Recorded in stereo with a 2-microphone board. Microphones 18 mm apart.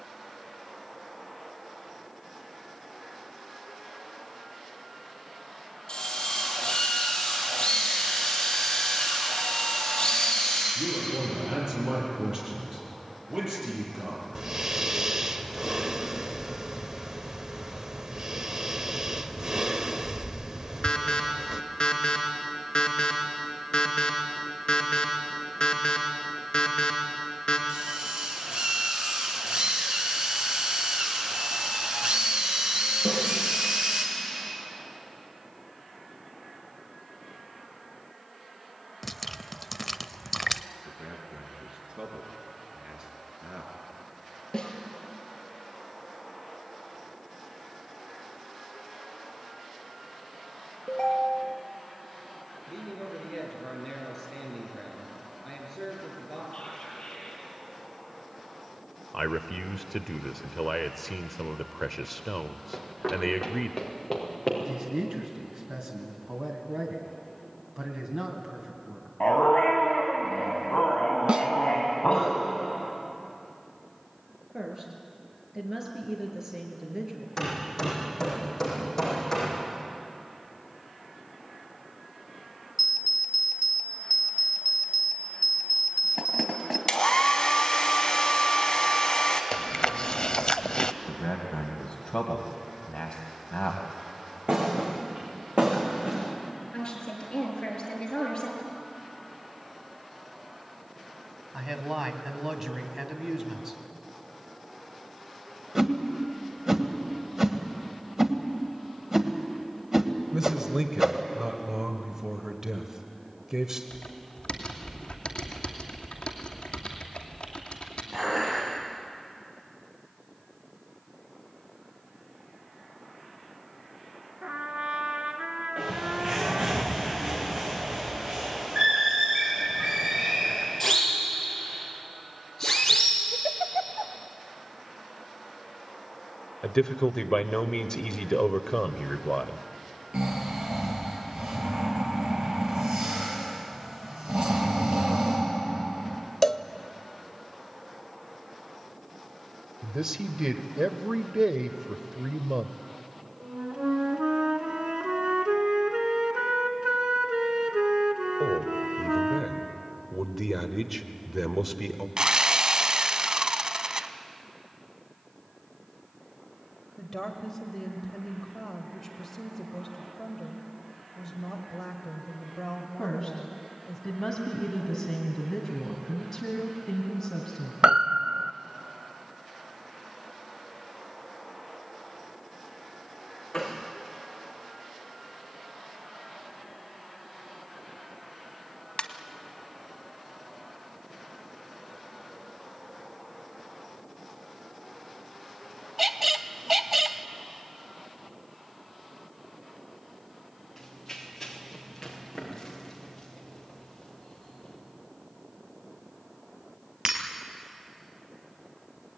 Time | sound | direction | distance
5.9 | a drill | 40° left (ahead or behind) | 9 m
10.8 | a man speaking | 35° right (ahead or behind) | 8.5 m
14.3 | breathing | 40° right (ahead or behind) | 1.0 m
20.8 | an alarm | 45° left (ahead or behind) | 3.5 m
27.7 | a drill | 55° right (ahead or behind) | 4 m
33.0 | a snare drum | 30° right (ahead or behind) | 10 m
39.0 | dripping | 5° left (ahead or behind) | 0.5 m
40.9 | a man speaking | 65° right (ahead or behind) | 5.5 m
44.5 | a snare drum | 35° left (ahead or behind) | 5 m
50.9 | a ringtone | 40° left (ahead or behind) | 5 m
52.7 | a man speaking | centre (ahead or behind) | 6 m
56.5 | whispering | 60° left (ahead or behind) | 8.5 m
59.1 | a man speaking | 5° left (ahead or behind) | 0.8 m
62.7 | running footsteps | 5° left (ahead or behind) | 4.5 m
64.6 | a man speaking | 55° right (ahead or behind) | 2.5 m
69.2 | a dog barking | 55° left (ahead or behind) | 9 m
71.3 | a snare drum | 65° right (ahead or behind) | 1.0 m
74.5 | a woman speaking | 30° right (ahead or behind) | 5 m
77.4 | hammering | 20° left (ahead or behind) | 7.5 m
82.8 | an alarm clock | 15° right (ahead or behind) | 2.5 m
86.9 | a hair dryer | 35° left (ahead or behind) | 2 m
89.5 | chewing | 50° left (ahead or behind) | 0.7 m
91.1 | a man speaking | 45° left (ahead or behind) | 2 m
94.5 | a thud | 70° right (ahead or behind) | 7 m
96.7 | a woman speaking | 40° left (ahead or behind) | 6 m
101.5 | a man speaking | 25° right (ahead or behind) | 2 m
105.8 | a whoosh | 30° right (ahead or behind) | 1.6 m
110.3 | a man speaking | 30° right (ahead or behind) | 1.4 m
113.9 | typing on a keyboard | 65° left (ahead or behind) | 2.5 m
118.1 | dishes clattering | 25° right (ahead or behind) | 6 m
124.4 | a trumpet | 80° right | 1.3 m
125.8 | a bird | 55° right (ahead or behind) | 9 m
130.8 | a siren | 5° left (ahead or behind) | 8 m
133.3 | a giggle | 5° right (ahead or behind) | 0.6 m
136.6 | a man speaking | 30° left (ahead or behind) | 1.0 m
140.1 | snoring | 70° right (ahead or behind) | 7 m
146.4 | a cowbell | 20° left (ahead or behind) | 0.6 m
149.8 | a man speaking | 35° right (ahead or behind) | 0.9 m
153.4 | a flute | 65° right (ahead or behind) | 1.7 m
158.4 | a man speaking | 10° right (ahead or behind) | 1.2 m
162.2 | sawing | 45° right (ahead or behind) | 0.6 m
167.0 | a woman speaking | 10° left (ahead or behind) | 1.8 m
173.0 | a woman speaking | 20° left (ahead or behind) | 2.5 m
177.8 | a piano | 60° right (ahead or behind) | 0.6 m
183.5 | a gunshot | 25° left (ahead or behind) | 6 m
189.0 | a ringtone | 65° left (ahead or behind) | 1.2 m
196.0 | a squeak | 15° right (ahead or behind) | 0.6 m
200.8 | running footsteps | 15° left (ahead or behind) | 6.5 m
207.1 | breaking glass | 35° right (ahead or behind) | 3 m